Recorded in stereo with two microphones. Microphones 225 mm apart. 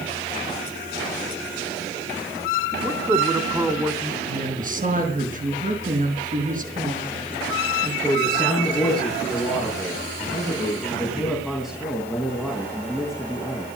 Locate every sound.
2.8 s a man speaking: 10° right (ahead or behind), 1.3 m
4.2 s a woman speaking: 35° right (ahead or behind), 4.5 m
8.0 s a man speaking: 5° left (ahead or behind), 5 m
10.3 s a man speaking: centre (ahead or behind), 3 m